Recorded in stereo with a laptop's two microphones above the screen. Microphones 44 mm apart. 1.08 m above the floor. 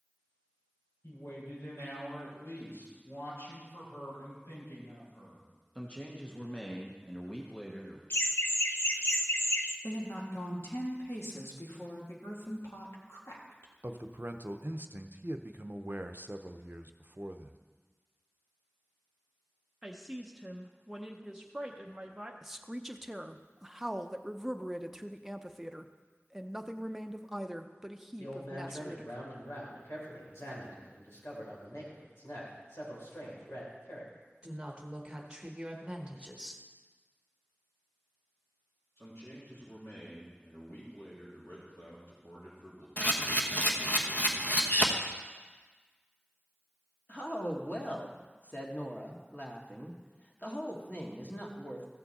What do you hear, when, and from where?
1.0 s a woman speaking: 80° left, 5.5 m
5.8 s a man speaking: 25° left (ahead or behind), 0.9 m
8.1 s laughter: 60° left (ahead or behind), 0.8 m
9.8 s a woman speaking: 70° left (ahead or behind), 1.9 m
13.8 s a man speaking: 50° right (ahead or behind), 0.6 m
19.8 s a woman speaking: 15° right (ahead or behind), 0.5 m
22.4 s a woman speaking: 10° right (ahead or behind), 0.7 m
28.2 s a man speaking: 85° left, 4 m
34.4 s a woman speaking: 20° right (ahead or behind), 1.1 m
39.0 s a man speaking: 70° left (ahead or behind), 2.5 m
43.0 s a camera shutter: 40° left (ahead or behind), 1.2 m
47.1 s a woman speaking: 35° left (ahead or behind), 1.7 m